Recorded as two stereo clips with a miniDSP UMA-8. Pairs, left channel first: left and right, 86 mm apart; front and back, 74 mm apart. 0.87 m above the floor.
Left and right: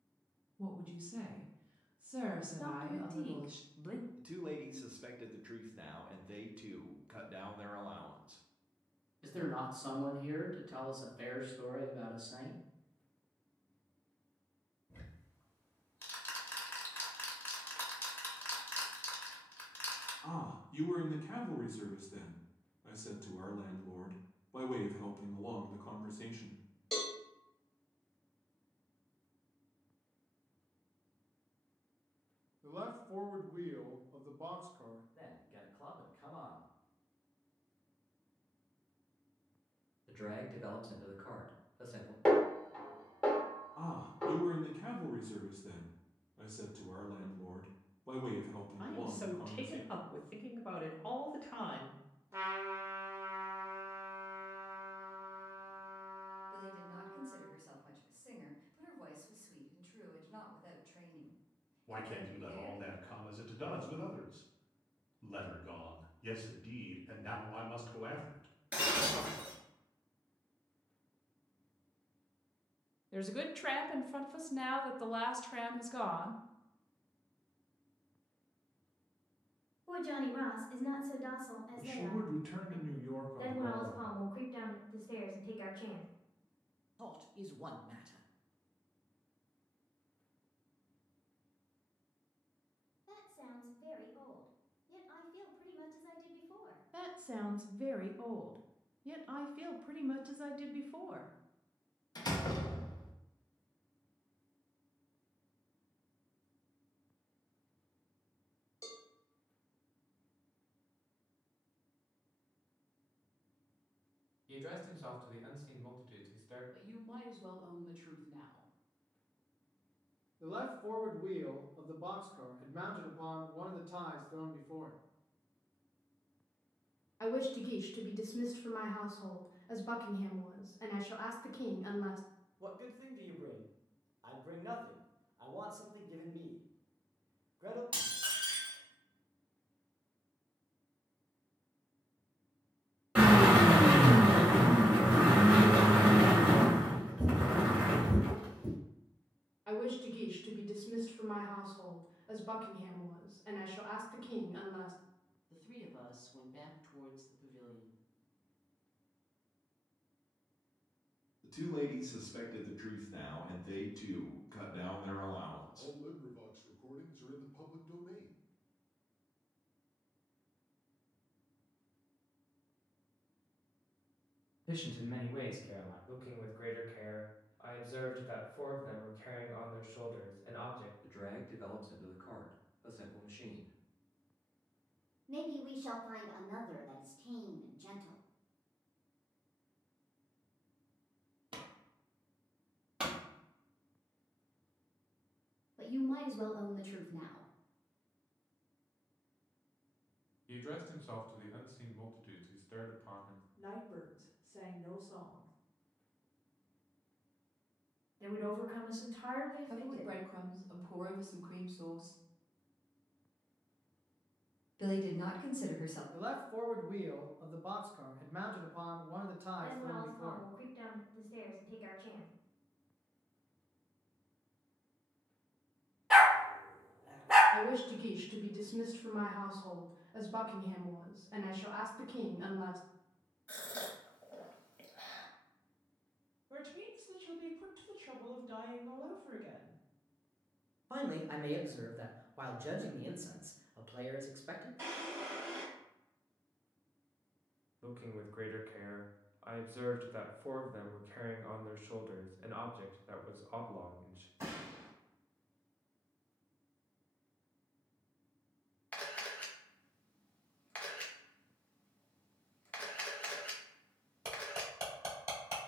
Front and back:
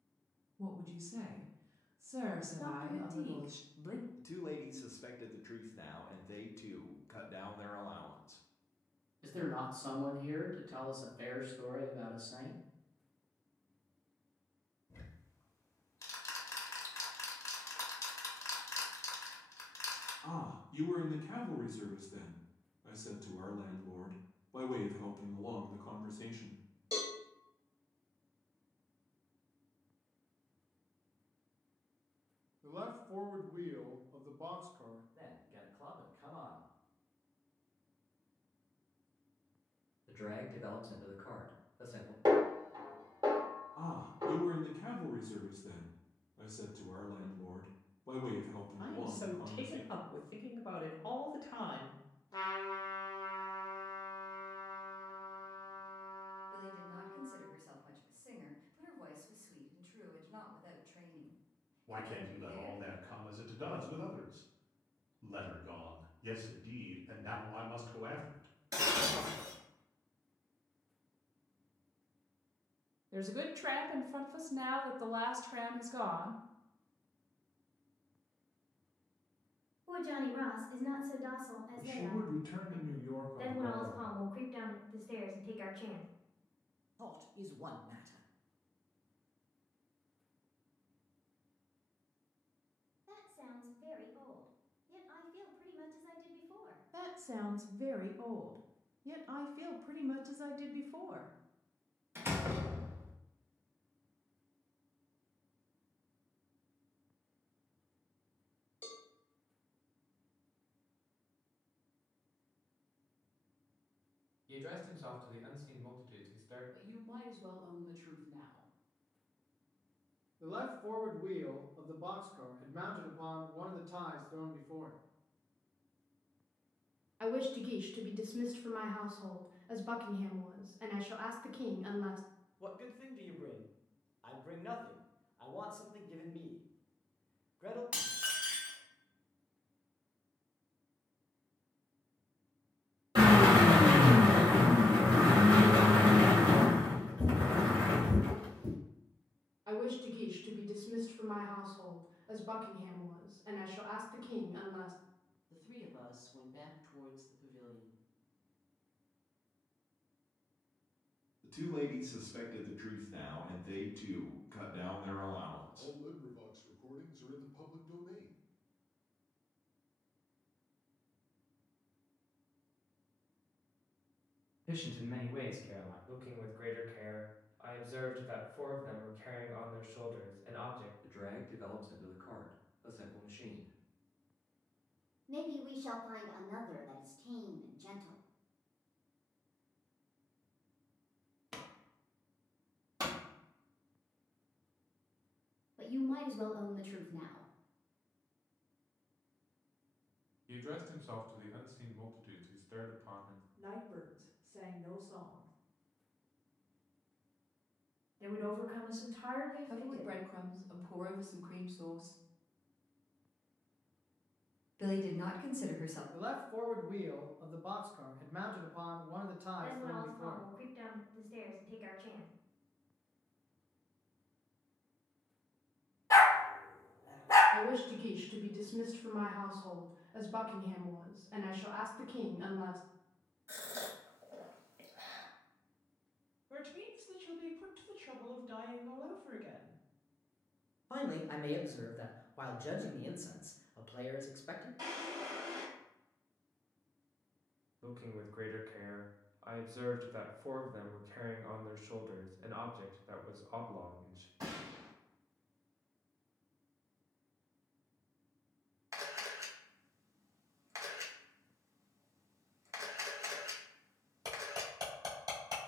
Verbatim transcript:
What would you say? Sir, said I, a little... Blink. Two ladies suspected the truth now, and they, too, cut down their allowance. Is there not someone here to tell us a fair story about a saint? Ah, you were in the cavalry service then, I said to our landlord, by way of helping along the conversation. The left forward wheel of the boxcar. Then get a club and come on. The drag develops into the cart. A simple. Ah, you were in the cavalry service then, I said to our landlord, by way of helping I along the conversation. I am so taken up with thinking about it all the time. Billy did not consider herself much of a singer, but her voice was sweet and true and not without training. Why can't you let all that come as it does with others? Let her gone. Yes, indeed, and now I must go after it. There's a good tramp in front of us now that the last tram has gone. Poor Johnny Ross is not so docile as they are. She would return to New York. Then Wallace Palm will creep down the stairs and take our chance. Thought is one matter. That sounds very old. Yet I feel pretty much as I did before. That sounds very old. Yet I feel pretty much as I did before. He addressed himself to the unseen multitudes who stared. You might as well own the truth now. The left forward wheel of the boxcar had mounted upon one of the ties thrown before it. I wish De Guiche to be dismissed from my household, as Buckingham was, and I shall ask the king unless... What good thing do you bring? I bring nothing. I want something given me. Gretel... I wish De Guiche to be dismissed from my household, as Buckingham was, and I shall ask the king unless... The three of us went back towards the pavilion. The two ladies suspected the truth now, and they, too, cut down their allowance. All LibriVox recordings are in the public domain. Efficient in many ways, Caroline. Looking with greater care, I observed that four of them were carrying on their shoulders an object. The drag develops into the cart, a simple machine. Maybe we shall find another that is tame and gentle. But you might as well own the truth now. He addressed himself to the unseen multitudes who stared upon him. Night birds sang no song. They would overcome us entirely if they did. With breadcrumbs and pour over some cream sauce. Billy did not consider herself. The left forward wheel of the boxcar had mounted upon one of the ties thrown before. Then we'll creep down the stairs and take our chance. I wish De Guiche to be dismissed from my household, as Buckingham was, and I shall ask the king unless... Which means that you'll be put to the trouble of dying all over again. Finally, I may observe that, while judging the incense, a player is expected. Looking with greater care, I observed that four of them were carrying on their shoulders an object that was oblong in shape.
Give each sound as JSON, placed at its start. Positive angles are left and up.
{"t": 0.6, "sound": "a woman speaking", "azimuth_deg": -160, "distance_m": 0.6}
{"t": 2.6, "sound": "a woman speaking", "azimuth_deg": 15, "distance_m": 0.6}
{"t": 4.2, "sound": "a man speaking", "azimuth_deg": -20, "distance_m": 0.5}
{"t": 9.2, "sound": "a man speaking", "azimuth_deg": -175, "distance_m": 1.8}
{"t": 14.9, "sound": "ticking", "azimuth_deg": 30, "distance_m": 0.7}
{"t": 20.2, "sound": "a man speaking", "azimuth_deg": 30, "distance_m": 0.9}
{"t": 26.9, "sound": "a cowbell", "azimuth_deg": 175, "distance_m": 1.0}
{"t": 32.6, "sound": "a man speaking", "azimuth_deg": -140, "distance_m": 0.6}
{"t": 35.1, "sound": "a man speaking", "azimuth_deg": 155, "distance_m": 1.3}
{"t": 40.1, "sound": "a man speaking", "azimuth_deg": 10, "distance_m": 1.0}
{"t": 42.2, "sound": "a snare drum", "azimuth_deg": 170, "distance_m": 1.0}
{"t": 43.8, "sound": "a man speaking", "azimuth_deg": 5, "distance_m": 0.6}
{"t": 48.8, "sound": "a woman speaking", "azimuth_deg": 15, "distance_m": 0.8}
{"t": 52.3, "sound": "a trumpet", "azimuth_deg": -30, "distance_m": 0.6}
{"t": 56.5, "sound": "a woman speaking", "azimuth_deg": -160, "distance_m": 1.7}
{"t": 61.9, "sound": "a man speaking", "azimuth_deg": 170, "distance_m": 1.4}
{"t": 68.7, "sound": "breaking glass", "azimuth_deg": -160, "distance_m": 1.2}
{"t": 73.1, "sound": "a woman speaking", "azimuth_deg": 175, "distance_m": 0.5}
{"t": 79.9, "sound": "a woman speaking", "azimuth_deg": 175, "distance_m": 1.3}
{"t": 81.8, "sound": "a man speaking", "azimuth_deg": 0, "distance_m": 1.0}
{"t": 83.4, "sound": "a woman speaking", "azimuth_deg": 95, "distance_m": 1.4}
{"t": 87.0, "sound": "a man speaking", "azimuth_deg": -165, "distance_m": 0.6}
{"t": 93.1, "sound": "a woman speaking", "azimuth_deg": 130, "distance_m": 0.9}
{"t": 96.9, "sound": "a woman speaking", "azimuth_deg": -160, "distance_m": 0.5}
{"t": 102.2, "sound": "a door slam", "azimuth_deg": 125, "distance_m": 0.5}
{"t": 108.8, "sound": "a cowbell", "azimuth_deg": 55, "distance_m": 0.5}
{"t": 114.5, "sound": "a man speaking", "azimuth_deg": -160, "distance_m": 1.9}
{"t": 116.7, "sound": "a woman speaking", "azimuth_deg": -165, "distance_m": 1.2}
{"t": 120.4, "sound": "a man speaking", "azimuth_deg": -145, "distance_m": 1.4}
{"t": 127.2, "sound": "a woman speaking", "azimuth_deg": 115, "distance_m": 0.8}
{"t": 132.6, "sound": "a man speaking", "azimuth_deg": -70, "distance_m": 0.7}
{"t": 137.9, "sound": "dishes clattering", "azimuth_deg": -105, "distance_m": 0.7}
{"t": 143.2, "sound": "a drill", "azimuth_deg": -165, "distance_m": 1.6}
{"t": 149.7, "sound": "a woman speaking", "azimuth_deg": 180, "distance_m": 1.2}
{"t": 155.5, "sound": "a woman speaking", "azimuth_deg": 15, "distance_m": 1.5}
{"t": 161.4, "sound": "a man speaking", "azimuth_deg": 55, "distance_m": 1.3}
{"t": 165.7, "sound": "a man speaking", "azimuth_deg": 25, "distance_m": 0.9}
{"t": 174.7, "sound": "a man speaking", "azimuth_deg": 55, "distance_m": 1.0}
{"t": 176.1, "sound": "a man speaking", "azimuth_deg": 120, "distance_m": 1.0}
{"t": 181.0, "sound": "a man speaking", "azimuth_deg": 40, "distance_m": 1.0}
{"t": 185.3, "sound": "a woman speaking", "azimuth_deg": -160, "distance_m": 1.3}
{"t": 191.5, "sound": "a pop", "azimuth_deg": -90, "distance_m": 0.6}
{"t": 193.0, "sound": "a pop", "azimuth_deg": -165, "distance_m": 1.4}
{"t": 195.8, "sound": "a woman speaking", "azimuth_deg": 50, "distance_m": 0.8}
{"t": 200.5, "sound": "a man speaking", "azimuth_deg": 150, "distance_m": 0.9}
{"t": 203.6, "sound": "a woman speaking", "azimuth_deg": 145, "distance_m": 1.1}
{"t": 208.2, "sound": "a woman speaking", "azimuth_deg": -135, "distance_m": 1.2}
{"t": 209.7, "sound": "a woman speaking", "azimuth_deg": -125, "distance_m": 1.6}
{"t": 214.8, "sound": "a woman speaking", "azimuth_deg": 60, "distance_m": 1.0}
{"t": 216.1, "sound": "a man speaking", "azimuth_deg": -135, "distance_m": 0.5}
{"t": 219.6, "sound": "a woman speaking", "azimuth_deg": 95, "distance_m": 1.4}
{"t": 226.1, "sound": "a dog barking", "azimuth_deg": -10, "distance_m": 0.6}
{"t": 227.5, "sound": "a woman speaking", "azimuth_deg": -125, "distance_m": 0.7}
{"t": 233.5, "sound": "a gasp", "azimuth_deg": 155, "distance_m": 0.8}
{"t": 236.5, "sound": "a woman speaking", "azimuth_deg": -120, "distance_m": 1.4}
{"t": 240.9, "sound": "a man speaking", "azimuth_deg": -40, "distance_m": 0.7}
{"t": 244.8, "sound": "a drawer", "azimuth_deg": -150, "distance_m": 1.6}
{"t": 247.8, "sound": "a man speaking", "azimuth_deg": -155, "distance_m": 0.7}
{"t": 254.4, "sound": "a gunshot", "azimuth_deg": -145, "distance_m": 1.5}
{"t": 258.9, "sound": "a camera shutter", "azimuth_deg": 160, "distance_m": 0.6}
{"t": 264.2, "sound": "cutlery clinking", "azimuth_deg": -150, "distance_m": 1.5}